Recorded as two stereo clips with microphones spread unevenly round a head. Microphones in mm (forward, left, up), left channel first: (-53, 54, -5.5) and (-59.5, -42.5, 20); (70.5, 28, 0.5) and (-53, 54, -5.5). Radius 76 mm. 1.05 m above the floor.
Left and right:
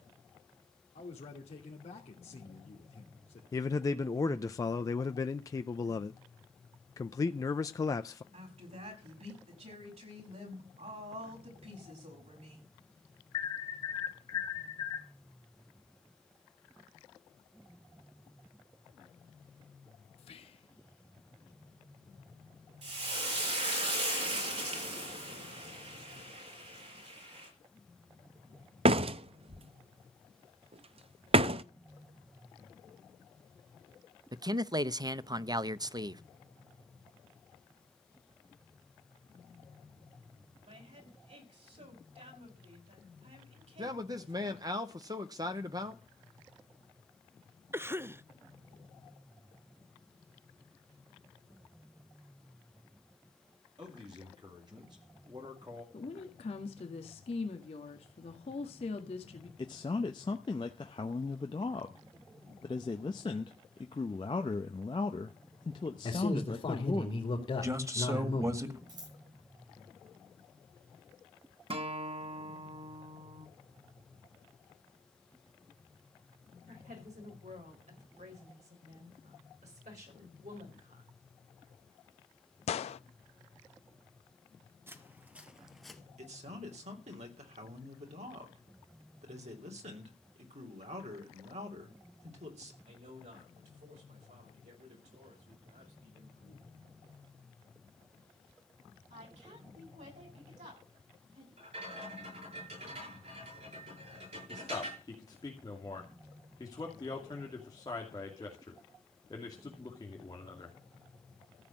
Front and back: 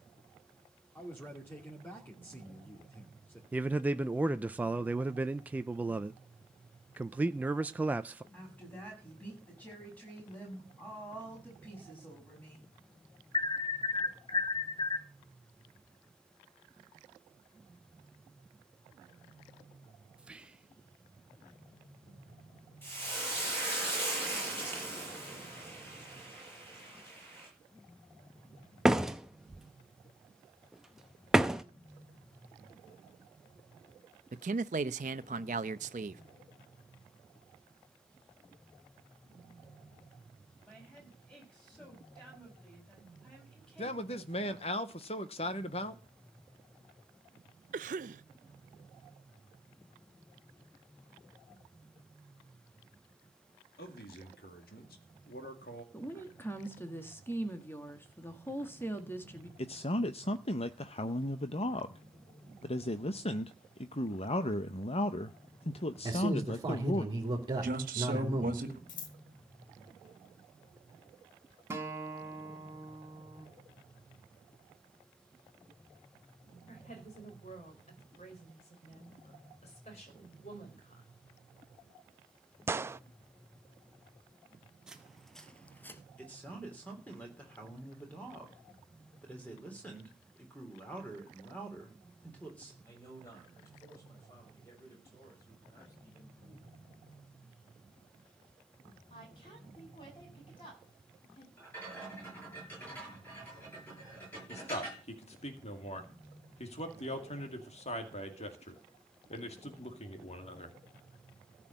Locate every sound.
0.9 s a man speaking: 60° left, 2.5 m
3.5 s a man speaking: 95° left, 0.6 m
8.3 s a woman speaking: 90° right, 6 m
13.3 s an alarm: 35° left, 1.7 m
20.2 s whispering: 85° left, 1.3 m
22.8 s frying: 90° right, 6 m
28.9 s a door slam: 105° right, 0.6 m
34.3 s a man speaking: 145° right, 0.7 m
40.6 s a woman speaking: 95° right, 5.5 m
43.8 s a man speaking: 30° right, 1.0 m
47.7 s a cough: 165° right, 0.6 m
53.8 s a man speaking: 30° right, 2.5 m
55.9 s a woman speaking: 60° left, 1.9 m
59.6 s a man speaking: 30° left, 0.7 m
66.0 s a man speaking: 115° left, 3 m
67.6 s a man speaking: 155° right, 1.9 m
68.9 s scissors: 40° right, 1.7 m
71.7 s a guitar: 115° right, 1.7 m
76.7 s a woman speaking: 65° right, 5 m
82.7 s a gunshot: 95° left, 0.7 m
84.9 s footsteps: 105° right, 1.3 m; by 86.0 s 35° right, 1.0 m
86.2 s a man speaking: 95° right, 3 m
92.8 s a man speaking: 85° right, 6 m
99.1 s a woman speaking: 75° right, 8 m
101.6 s a rattle: 90° right, 8.5 m
104.5 s a man speaking: 25° left, 2.5 m